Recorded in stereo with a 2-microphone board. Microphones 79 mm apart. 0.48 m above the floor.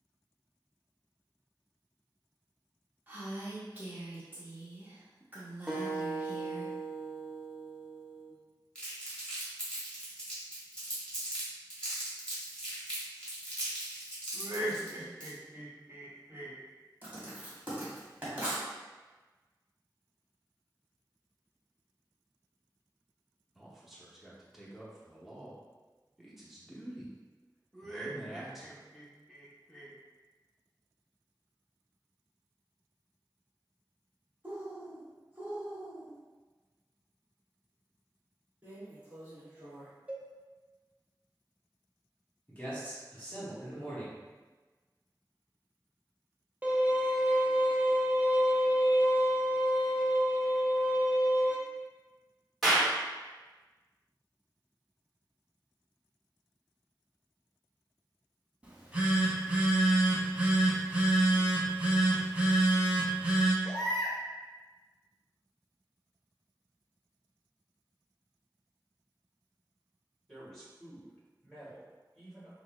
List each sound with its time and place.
3.1 s a woman speaking: 25° right (ahead or behind), 0.8 m
5.7 s a guitar: centre (ahead or behind), 0.7 m
8.8 s crumpling: 15° left (ahead or behind), 1.5 m
14.3 s laughter: 30° right (ahead or behind), 1.3 m
17.0 s writing: 20° right (ahead or behind), 1.6 m
23.6 s a man speaking: 5° right (ahead or behind), 0.7 m
27.7 s laughter: 5° left (ahead or behind), 0.8 m
34.4 s a bird: 20° right (ahead or behind), 1.0 m
38.6 s a drawer: 15° right (ahead or behind), 1.6 m
40.1 s a cowbell: 20° right (ahead or behind), 0.7 m
42.5 s a man speaking: 20° left (ahead or behind), 1.2 m
46.6 s a violin: 20° right (ahead or behind), 0.5 m
52.6 s a clap: 5° left (ahead or behind), 1.2 m
58.6 s a phone buzzing: 15° right (ahead or behind), 0.8 m
63.6 s a baby crying: 15° left (ahead or behind), 1.3 m
70.3 s a man speaking: 5° left (ahead or behind), 1.7 m